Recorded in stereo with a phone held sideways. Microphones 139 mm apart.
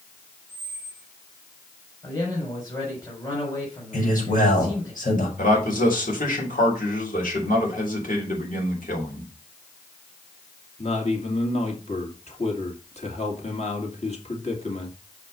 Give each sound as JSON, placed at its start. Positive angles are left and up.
{"t": 0.5, "sound": "a squeak", "side_deg": 65, "distance_m": 3.0}
{"t": 2.0, "sound": "a man speaking", "side_deg": 25, "distance_m": 4.0}
{"t": 3.9, "sound": "a man speaking", "side_deg": 70, "distance_m": 5.5}
{"t": 5.4, "sound": "a man speaking", "side_deg": 85, "distance_m": 4.0}
{"t": 10.8, "sound": "a man speaking", "side_deg": 50, "distance_m": 2.5}